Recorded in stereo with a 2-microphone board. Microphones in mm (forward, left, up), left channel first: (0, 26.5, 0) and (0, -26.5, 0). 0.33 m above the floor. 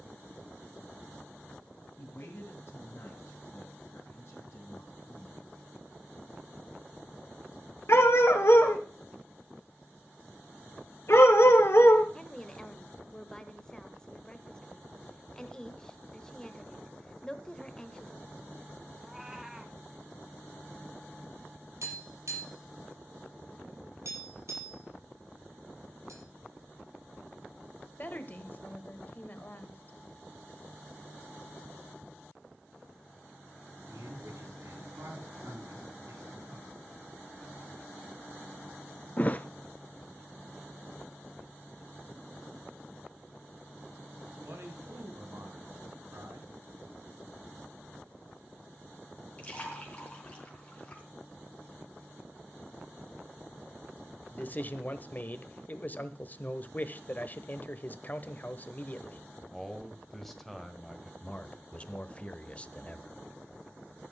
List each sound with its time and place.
2.0 s a man speaking: 45° left (ahead or behind), 3 m
7.9 s a dog barking: 55° left (ahead or behind), 1.8 m
12.2 s a woman speaking: 15° left (ahead or behind), 1.2 m
19.0 s a cat meowing: 5° right (ahead or behind), 1.4 m
21.8 s tapping: 65° right (ahead or behind), 6 m
28.0 s a woman speaking: 35° left (ahead or behind), 1.4 m
33.9 s a man speaking: 70° right (ahead or behind), 5.5 m
39.2 s a thud: 30° left (ahead or behind), 0.7 m
44.4 s a man speaking: 60° right (ahead or behind), 3 m
49.4 s a splash: 25° left (ahead or behind), 3.5 m
54.3 s a man speaking: 35° left (ahead or behind), 1.0 m
59.5 s a man speaking: 5° left (ahead or behind), 2.0 m
61.2 s a man speaking: 25° left (ahead or behind), 0.9 m